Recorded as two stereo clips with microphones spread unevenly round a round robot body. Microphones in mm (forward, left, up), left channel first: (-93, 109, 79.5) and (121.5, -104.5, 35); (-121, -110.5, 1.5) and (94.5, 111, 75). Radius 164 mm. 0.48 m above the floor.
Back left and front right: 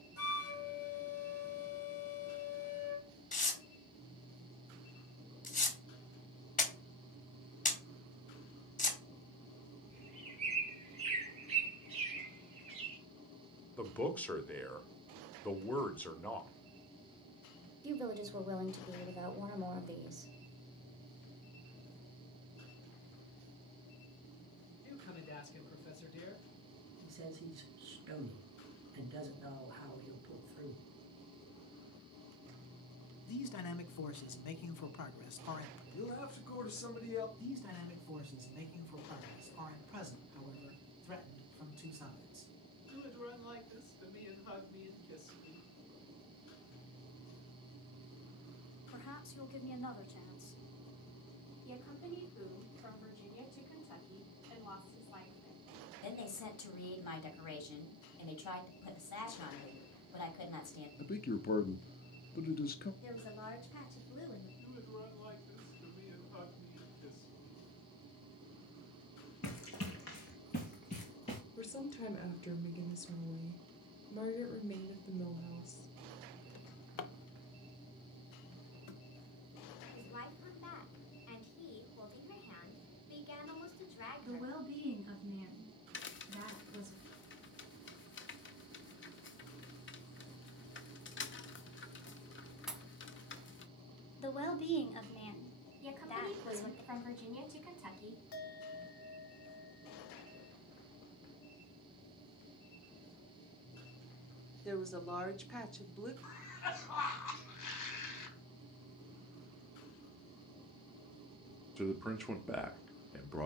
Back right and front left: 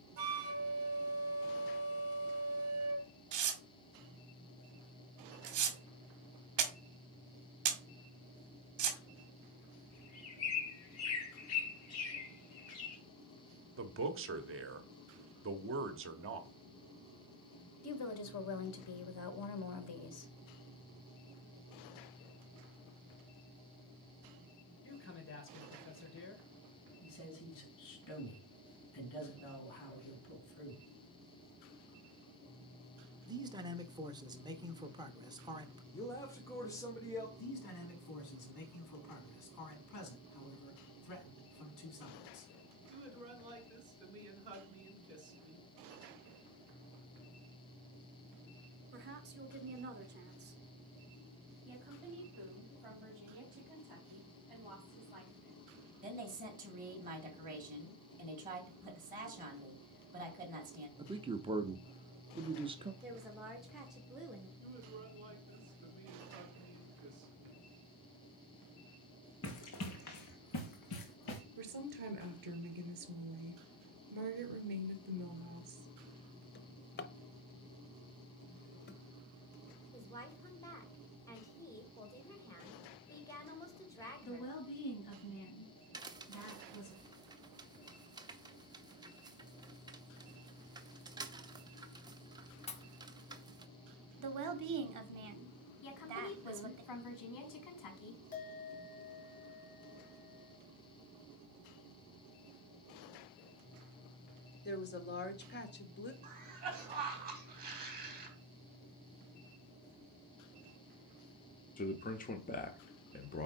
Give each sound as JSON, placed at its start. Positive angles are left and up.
{"t": 0.2, "sound": "a flute", "azimuth_deg": 90, "distance_m": 1.9}
{"t": 3.3, "sound": "tearing paper", "azimuth_deg": 70, "distance_m": 1.9}
{"t": 9.9, "sound": "a bird", "azimuth_deg": -110, "distance_m": 3.0}
{"t": 13.8, "sound": "a man speaking", "azimuth_deg": 40, "distance_m": 1.1}
{"t": 17.8, "sound": "a woman speaking", "azimuth_deg": -120, "distance_m": 1.7}
{"t": 24.8, "sound": "a man speaking", "azimuth_deg": -170, "distance_m": 2.0}
{"t": 27.0, "sound": "a man speaking", "azimuth_deg": -90, "distance_m": 4.0}
{"t": 33.3, "sound": "a man speaking", "azimuth_deg": 130, "distance_m": 1.1}
{"t": 35.9, "sound": "a man speaking", "azimuth_deg": 165, "distance_m": 1.8}
{"t": 37.4, "sound": "a man speaking", "azimuth_deg": -130, "distance_m": 4.5}
{"t": 42.9, "sound": "a man speaking", "azimuth_deg": 115, "distance_m": 4.5}
{"t": 48.9, "sound": "a woman speaking", "azimuth_deg": 110, "distance_m": 1.7}
{"t": 51.6, "sound": "a woman speaking", "azimuth_deg": 125, "distance_m": 3.5}
{"t": 56.0, "sound": "a woman speaking", "azimuth_deg": 115, "distance_m": 3.0}
{"t": 61.0, "sound": "a man speaking", "azimuth_deg": 130, "distance_m": 0.7}
{"t": 63.0, "sound": "a woman speaking", "azimuth_deg": 150, "distance_m": 1.6}
{"t": 64.6, "sound": "a man speaking", "azimuth_deg": 115, "distance_m": 4.5}
{"t": 69.4, "sound": "running footsteps", "azimuth_deg": 175, "distance_m": 2.0}
{"t": 71.6, "sound": "a woman speaking", "azimuth_deg": 65, "distance_m": 2.0}
{"t": 76.5, "sound": "a drawer", "azimuth_deg": 165, "distance_m": 0.7}
{"t": 79.9, "sound": "a woman speaking", "azimuth_deg": 155, "distance_m": 2.0}
{"t": 84.2, "sound": "a woman speaking", "azimuth_deg": -110, "distance_m": 3.5}
{"t": 85.9, "sound": "a crack", "azimuth_deg": 135, "distance_m": 0.8}
{"t": 92.7, "sound": "a pop", "azimuth_deg": -120, "distance_m": 1.0}
{"t": 94.2, "sound": "a woman speaking", "azimuth_deg": 65, "distance_m": 1.5}
{"t": 95.8, "sound": "a woman speaking", "azimuth_deg": -130, "distance_m": 4.5}
{"t": 98.3, "sound": "a bell", "azimuth_deg": 170, "distance_m": 1.3}
{"t": 104.7, "sound": "a woman speaking", "azimuth_deg": -130, "distance_m": 1.4}
{"t": 106.2, "sound": "a cough", "azimuth_deg": 110, "distance_m": 5.0}
{"t": 111.8, "sound": "a man speaking", "azimuth_deg": -125, "distance_m": 0.9}